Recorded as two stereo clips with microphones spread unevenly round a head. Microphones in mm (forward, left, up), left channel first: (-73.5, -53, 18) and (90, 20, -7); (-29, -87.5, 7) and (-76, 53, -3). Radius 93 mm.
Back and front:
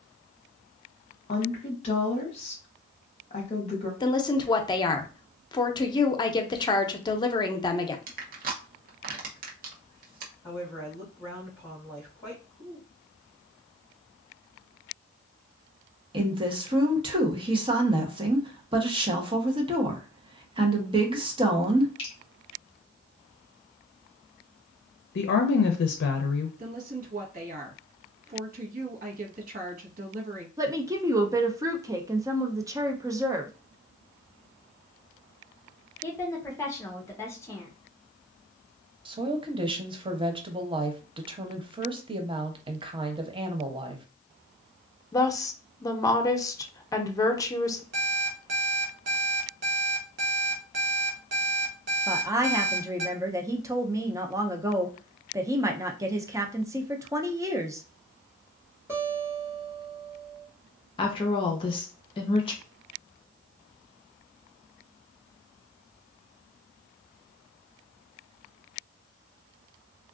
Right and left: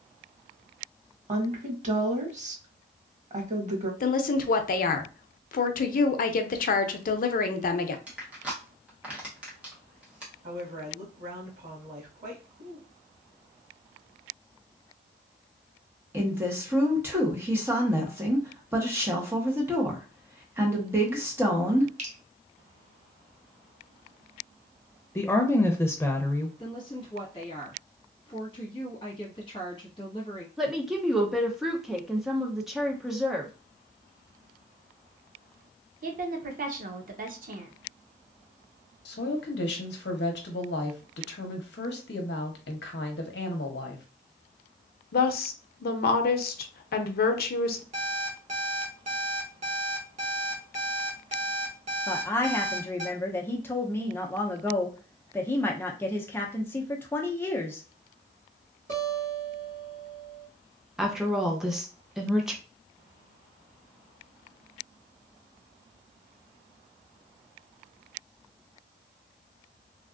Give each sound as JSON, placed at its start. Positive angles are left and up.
{"t": 1.3, "sound": "a woman speaking", "azimuth_deg": 145, "distance_m": 1.3}
{"t": 4.0, "sound": "a woman speaking", "azimuth_deg": -85, "distance_m": 0.6}
{"t": 8.1, "sound": "crushing", "azimuth_deg": 30, "distance_m": 0.8}
{"t": 10.4, "sound": "a woman speaking", "azimuth_deg": 130, "distance_m": 1.6}
{"t": 16.1, "sound": "a woman speaking", "azimuth_deg": 45, "distance_m": 0.8}
{"t": 22.0, "sound": "dripping", "azimuth_deg": 140, "distance_m": 1.2}
{"t": 25.1, "sound": "a woman speaking", "azimuth_deg": -145, "distance_m": 0.5}
{"t": 26.6, "sound": "a woman speaking", "azimuth_deg": -5, "distance_m": 1.1}
{"t": 30.6, "sound": "a woman speaking", "azimuth_deg": 30, "distance_m": 0.5}
{"t": 36.0, "sound": "a woman speaking", "azimuth_deg": 125, "distance_m": 0.9}
{"t": 39.0, "sound": "a woman speaking", "azimuth_deg": -40, "distance_m": 0.8}
{"t": 45.1, "sound": "a woman speaking", "azimuth_deg": -80, "distance_m": 0.6}
{"t": 47.9, "sound": "an alarm clock", "azimuth_deg": 55, "distance_m": 0.8}
{"t": 52.1, "sound": "a woman speaking", "azimuth_deg": -5, "distance_m": 0.5}
{"t": 58.9, "sound": "a guitar", "azimuth_deg": 95, "distance_m": 1.4}
{"t": 61.0, "sound": "a woman speaking", "azimuth_deg": 175, "distance_m": 0.6}